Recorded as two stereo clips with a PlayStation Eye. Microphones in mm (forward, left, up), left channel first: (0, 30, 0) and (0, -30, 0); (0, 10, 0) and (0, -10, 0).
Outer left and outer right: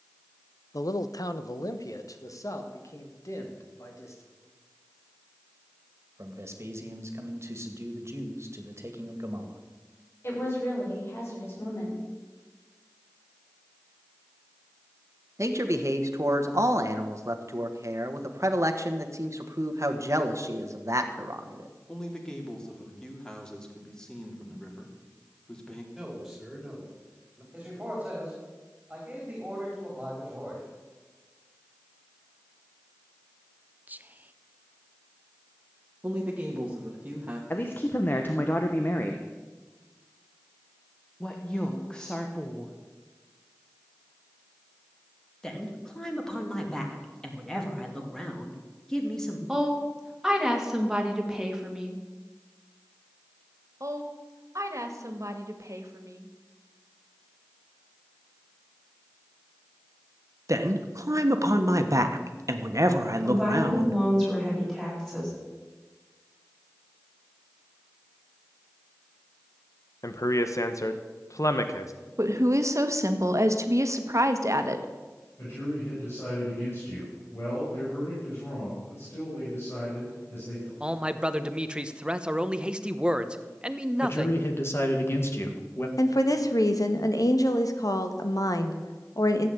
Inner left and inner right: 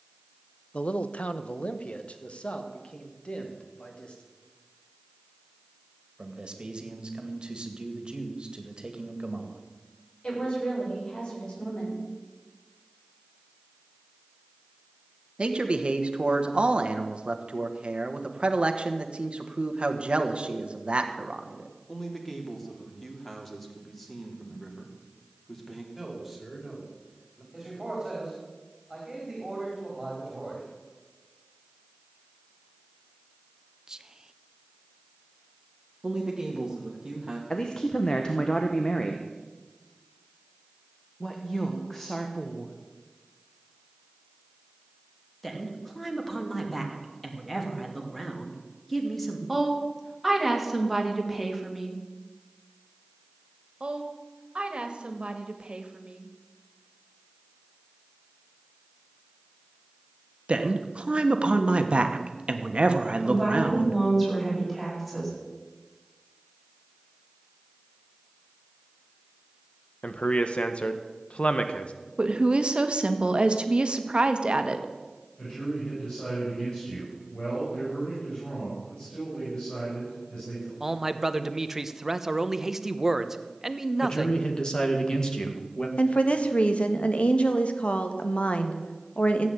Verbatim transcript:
The little town of Olympia to the south became dimmed by distance. From Vespasian's coming to subdue the Jews to the taking of Gamala. It was really a hazardous moment. Nature behaves towards all animals left to her care with a predilection that seems to prove how jealous she is of that prerogative. Only the gables of a few houses could be seen from the river, whose bank... No, sir, no. His report says, I gave the order to apply the torch. Only the gables of a few houses... At least keep him there till my daughter be married. What yokes are born? Then climb upon my back, and whenever I look round, give me some... Oh, I'd ask somebody to pay for me. Oh, I'd ask somebody to pay for me. Then climb upon my back, and whenever I look round... longs for heavy taxes. And Piraeus answered, Telemachus. But who is so simple as to be surprised at it? A jury had decided against you. Well, their verdict is wrong, but still they decided as they thought. All my brother Dimitri's threats are only hasty words, and mean nothing. The jury had decided against you. Well, and for this reason, an angel is called a mime, or an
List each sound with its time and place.
0.7 s a man speaking: 70° left (ahead or behind), 0.7 m; by 4.2 s 55° left (ahead or behind), 3 m
6.2 s a man speaking: 50° right (ahead or behind), 2 m
10.2 s a woman speaking: 45° left (ahead or behind), 6.5 m
15.4 s a man speaking: 55° right (ahead or behind), 1.2 m
21.9 s a man speaking: 10° left (ahead or behind), 3 m
25.9 s a man speaking: centre (ahead or behind), 5 m
27.5 s a man speaking: 20° right (ahead or behind), 4 m
33.9 s whispering: 30° right (ahead or behind), 0.7 m
36.0 s a man speaking: 25° right (ahead or behind), 1.8 m
37.5 s a man speaking: 35° left (ahead or behind), 1.1 m
41.2 s a woman speaking: 15° left (ahead or behind), 1.4 m
45.4 s a woman speaking: 10° left (ahead or behind), 2.5 m
49.5 s a woman speaking: 10° right (ahead or behind), 2.5 m
53.8 s a woman speaking: 60° right (ahead or behind), 1.9 m
60.5 s a woman speaking: 60° right (ahead or behind), 1.4 m
63.2 s a woman speaking: 5° left (ahead or behind), 8.5 m
70.0 s a man speaking: 60° left (ahead or behind), 1.0 m
72.2 s a woman speaking: 55° right (ahead or behind), 1.4 m
75.4 s a man speaking: 40° left (ahead or behind), 7 m
80.8 s a man speaking: 15° right (ahead or behind), 1.0 m
84.0 s a man speaking: 40° left (ahead or behind), 1.9 m
86.0 s a woman speaking: 75° left (ahead or behind), 1.5 m